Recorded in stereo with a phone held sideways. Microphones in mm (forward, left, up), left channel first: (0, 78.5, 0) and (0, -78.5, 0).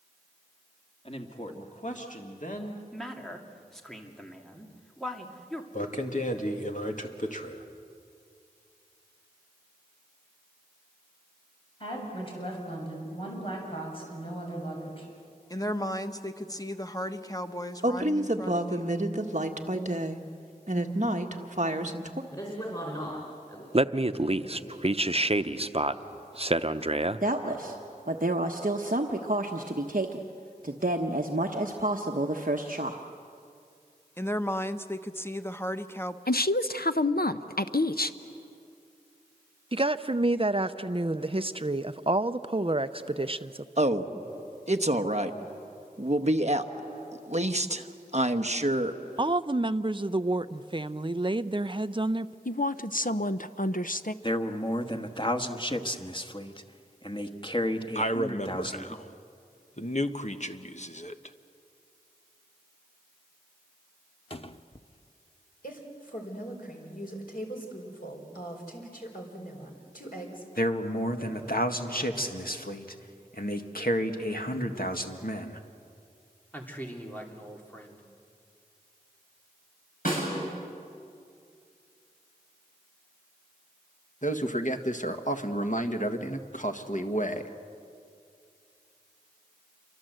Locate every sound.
1.1 s a man speaking: 40° left (ahead or behind), 1.8 m; by 2.8 s 65° left (ahead or behind), 2 m
2.9 s a man speaking: centre (ahead or behind), 2.5 m
5.7 s a man speaking: 55° left (ahead or behind), 2 m
11.8 s a woman speaking: 35° left (ahead or behind), 7 m
15.5 s a woman speaking: 25° left (ahead or behind), 1.1 m
17.8 s a woman speaking: 50° right (ahead or behind), 1.6 m
22.3 s a man speaking: 30° left (ahead or behind), 4 m
23.7 s a man speaking: 40° right (ahead or behind), 0.7 m
27.2 s a woman speaking: 65° right (ahead or behind), 1.1 m
34.2 s a woman speaking: 15° left (ahead or behind), 0.8 m
36.3 s a woman speaking: 80° left, 0.6 m
39.7 s a woman speaking: 35° right (ahead or behind), 0.7 m
43.8 s a man speaking: 45° right (ahead or behind), 1.1 m
49.2 s a woman speaking: 35° right (ahead or behind), 0.6 m
52.5 s a woman speaking: 60° left (ahead or behind), 0.7 m
54.2 s a man speaking: 30° left (ahead or behind), 1.3 m
58.0 s a man speaking: 50° left (ahead or behind), 1.1 m
64.3 s a cupboard door: 40° left (ahead or behind), 0.8 m
65.6 s a woman speaking: 70° left (ahead or behind), 4.5 m
70.6 s a man speaking: 70° left (ahead or behind), 1.8 m
76.5 s a man speaking: 10° left (ahead or behind), 3 m
80.0 s a snare drum: 65° left (ahead or behind), 8.5 m
84.2 s a man speaking: 55° left (ahead or behind), 1.5 m